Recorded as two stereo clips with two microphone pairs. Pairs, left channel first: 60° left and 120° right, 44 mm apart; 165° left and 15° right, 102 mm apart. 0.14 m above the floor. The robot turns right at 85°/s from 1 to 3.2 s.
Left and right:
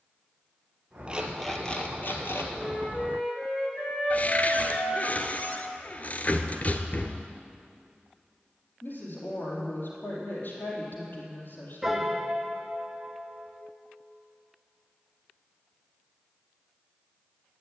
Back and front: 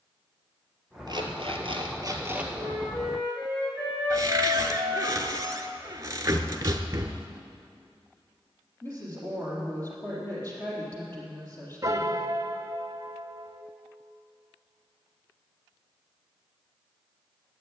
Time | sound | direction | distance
1.1 | an alarm clock | 55° right | 1.4 m
2.5 | a flute | 40° left | 6 m
4.1 | a cupboard door | 25° left | 0.8 m
8.8 | a woman speaking | 100° left | 4 m
11.8 | a piano | 40° right | 0.6 m